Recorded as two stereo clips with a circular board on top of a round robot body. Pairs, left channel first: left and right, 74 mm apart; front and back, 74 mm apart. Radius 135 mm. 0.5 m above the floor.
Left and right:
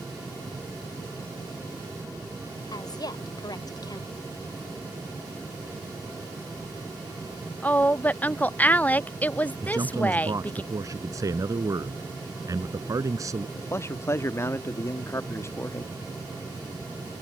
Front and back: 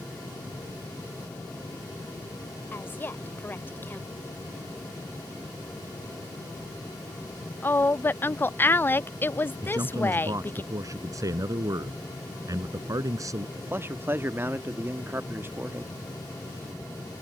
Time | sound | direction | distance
2.7 | a woman speaking | 60° left | ?
7.6 | a woman speaking | 35° left | ?
9.6 | a man speaking | 135° right | ?
13.6 | a man speaking | 130° left | ?